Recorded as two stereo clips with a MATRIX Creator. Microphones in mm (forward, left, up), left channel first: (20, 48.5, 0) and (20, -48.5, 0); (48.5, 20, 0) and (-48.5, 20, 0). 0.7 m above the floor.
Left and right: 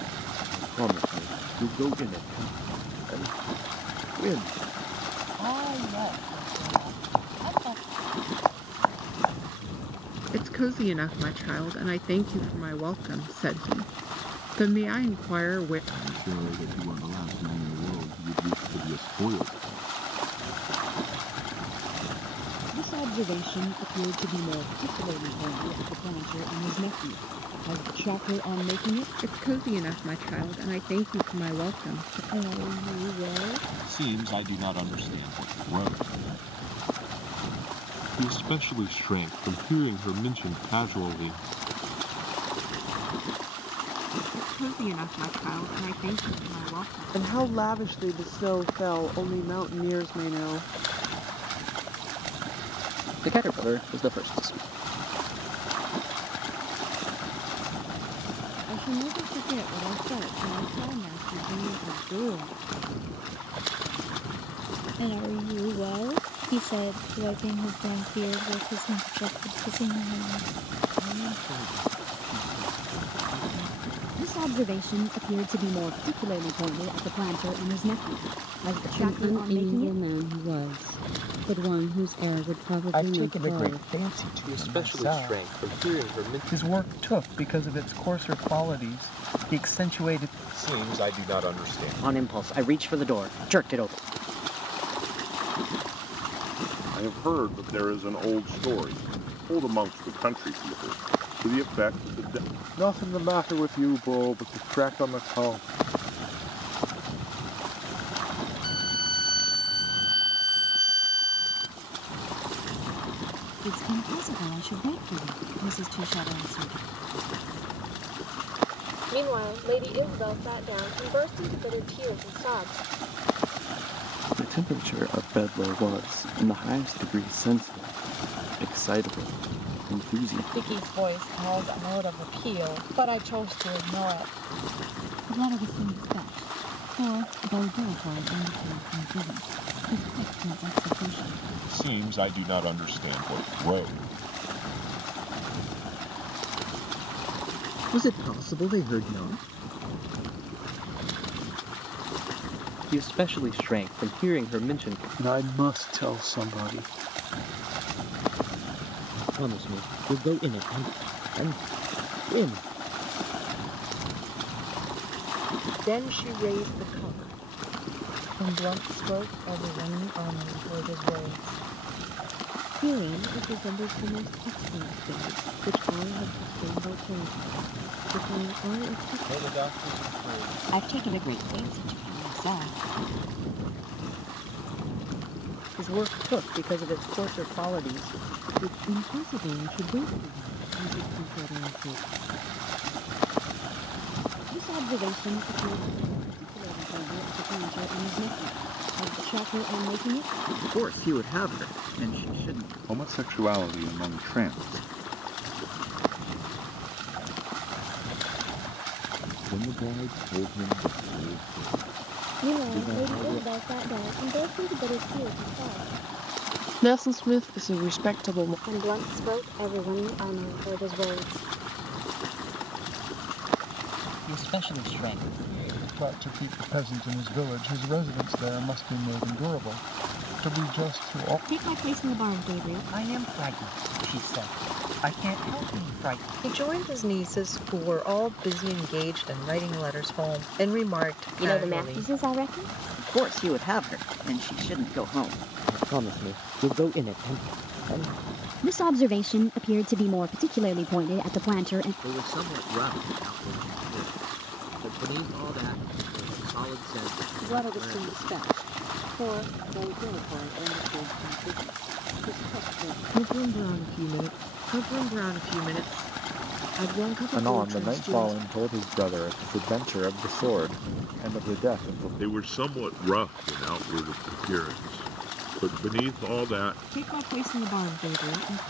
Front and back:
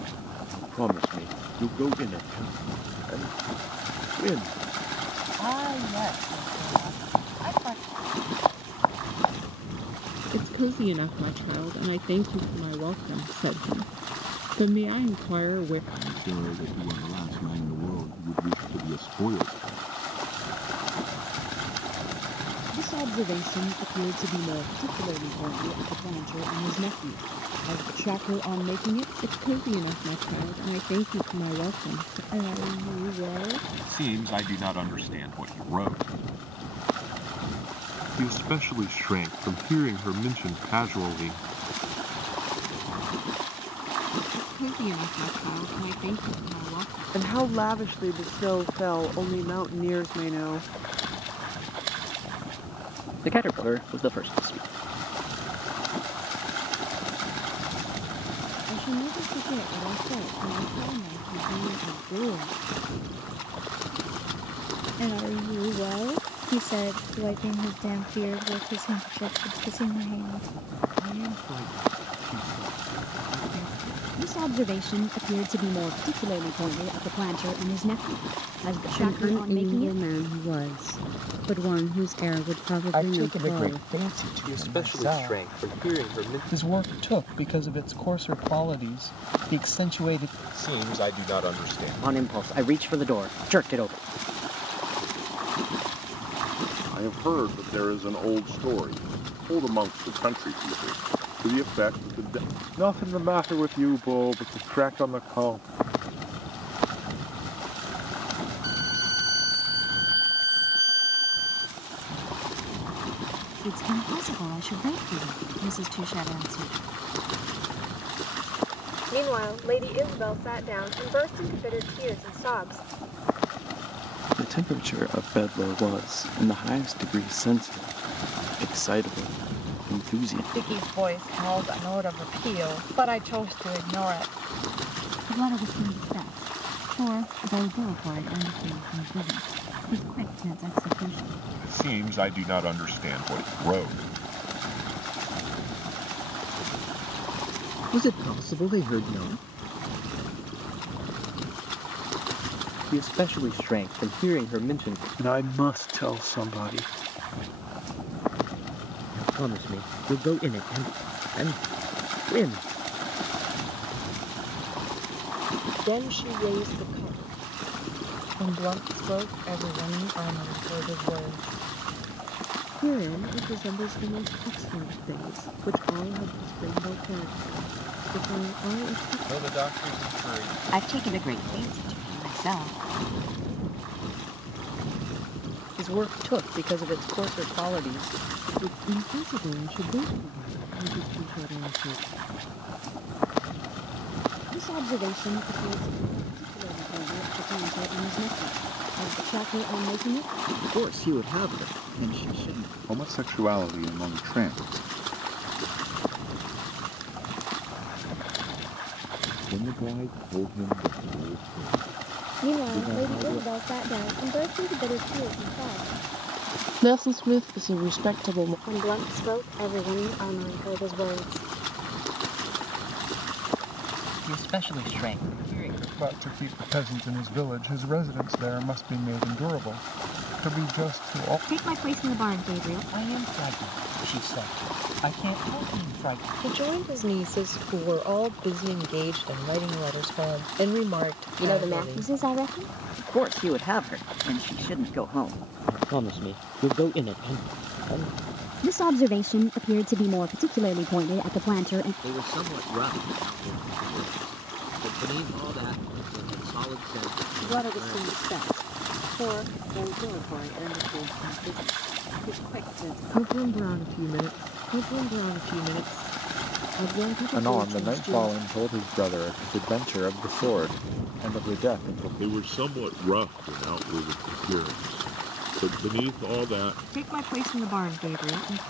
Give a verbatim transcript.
Promise me you'll go in it and, and win. Ah, yes, I thought... It's cozy enough, my child, and I thank you for my welcome, said he. But may I inquire where... I'm sorry that you are the last man in the world who would wish to be a spoiled. This observation appeared to be more particularly friendly at the planter and his nephew. As the tracker on making it, it's cozy enough, my child, and I thank you for my welcome. Are you well? It seems I do not understand what you wrote. He especially shrank from hearing her mentioned casually. It's cozy enough, my child, and I thank you for my welcome. And how lavishly the snow fell, only mountaineers may know. The caterpillar was the first to speak. I shall never forget what I felt when I saw Matthew being a girl. And are you well? He said, wiping his damp beard with his handkerchief and kissing her hand. I am frightened, she said. I can't say. This observation appeared to be more particularly pointed at the planter and his nephew. As the tracker on making it, man he was, but one whose air would probably I've make taken a great fancy to him especially myself. Shrank from hearing her mention. His work took because of its coarser qualities, the accentuated... It seems I do not understand. On impulse, I reached for the door, jerked it open. I have heard that there is an old story, told amongst the country people, to the effect that the... De Nothing the matter with you, Bo, but the crack on the cough. It's impossible I should wait for you, Missus Touchette answered. Meanwhile, Lady Isabel sat down and burst into bitter tears and sobs. The temperature of Bedloe was, in the highest degree, sensitive, excitable, enthusiastic. Vicky's voice held a note of appeal, but I chose to ignore it. His letter was soon dispatched, for, though dilatory and indicated from his business, he was quick in its execution. It seems I do not understand what you wrote. Was it possible they heard not? He especially shrank from hearing her mention. And I must tell somebody. Now promise me you'll go in it and, and win. Then she raised the cover. When Blunt spoke, every running armory heard his words. Herein it resembles the most excellent of things, which all have this rainbow character, defying all its... Though the doctors encourage... I've taken a great fancy to him myself. His work took because of its coarser qualities. It's impossible I should wait for you, Missus Touchette answered. This observation appeared to be more particularly pointed at the planter and his nephew. As the tracker on making it... Of course he would have her, and she shouldn't be. Homosexuality among tramps. Then the bride told him the whole story. Meanwhile, Lady Isabel sat down and burst into bitter tears and sobs. Nelson Smith is a respectable... When Blunt spoke, everyone in the armory heard his words. He especially shrank from hearing her. But to keep the peasant in his village, his residence there must be made endurable. To be just to all... Take my place in the barn, Gabriel. I am frightened, she said. I can't help being frightened. He joined his nieces, who were all busy engaged in writing letters home, and remarked casually, You know the Matthewses, I reckon? Of course he would have her, and she shouldn't go home. Now promise me you'll go in it and... and... This observation appeared to be more particularly pointed at the planter and... They were somewhat rough in outward appearance, but beneath all that, they had solid sense. His letter was soon dispatched, for, though dilatory and indicated from his business, he was quick in its... Hover him brown a few minutes. Hover him brown a few minutes. I've blown cup of Anon, the knight fallen told his brother of his adventure of the sword, and of the death of the... They were somewhat rough in outward appearance, but beneath all that... Take my place in the barn, Gabriel, and...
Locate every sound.
0.5 s a man speaking: 75° right
5.4 s a woman speaking: 115° right
6.8 s knocking: 35° left
10.3 s a woman speaking: 175° left
15.9 s a man speaking: 45° right
22.7 s a woman speaking: 65° left
29.2 s a woman speaking: 5° right
32.3 s a woman speaking: 115° right
33.7 s a man speaking: 105° right
38.2 s a man speaking: 115° left
44.4 s a woman speaking: 25° left
47.1 s a woman speaking: 55° left
53.2 s a man speaking: 60° right
58.7 s a woman speaking: 15° right
65.0 s a woman speaking: 65° left
71.0 s a man speaking: 115° right
74.2 s a woman speaking: 100° right
79.0 s a woman speaking: 60° right
82.9 s a woman speaking: 135° left
84.5 s a man speaking: 50° right
86.5 s a man speaking: 20° left
90.4 s a man speaking: 45° right
92.0 s a man speaking: 150° right
96.9 s a man speaking: 140° right
102.8 s a man speaking: 120° left
108.6 s a violin: 120° left
113.6 s a woman speaking: 85° left
119.1 s a woman speaking: 65° right
124.4 s a man speaking: 85° right
130.5 s a woman speaking: 105° right
135.3 s a woman speaking: 115° right
141.5 s a man speaking: 115° right
147.9 s a man speaking: 45° left
152.9 s a man speaking: 15° left
155.2 s a man speaking: 65° right
159.2 s a man speaking: 75° right
165.9 s a woman speaking: 165° right
168.4 s a woman speaking: 110° right
172.8 s a woman speaking: 60° right
179.3 s a man speaking: 100° right
180.7 s a woman speaking: 95° left
185.8 s a man speaking: 95° left
188.6 s a woman speaking: 160° right
194.5 s a woman speaking: 55° right
200.6 s a man speaking: 160° left
202.9 s a man speaking: 140° right
209.5 s a man speaking: 110° left
212.4 s a woman speaking: 75° right
216.8 s a woman speaking: straight behind
218.7 s a woman speaking: 50° right
224.3 s a man speaking: 75° left
226.0 s a man speaking: 125° right
231.5 s a woman speaking: 110° right
232.9 s a man speaking: 25° right
236.4 s a woman speaking: straight behind
241.4 s a woman speaking: 160° right
243.0 s a man speaking: 25° left
245.7 s a man speaking: 30° right
248.6 s a woman speaking: 15° left
252.0 s a man speaking: 140° right
257.4 s a woman speaking: 55° right
263.1 s a woman speaking: 60° left
264.7 s a woman speaking: straight ahead
267.3 s a man speaking: 50° right
272.2 s a man speaking: 175° left
276.9 s a woman speaking: 100° left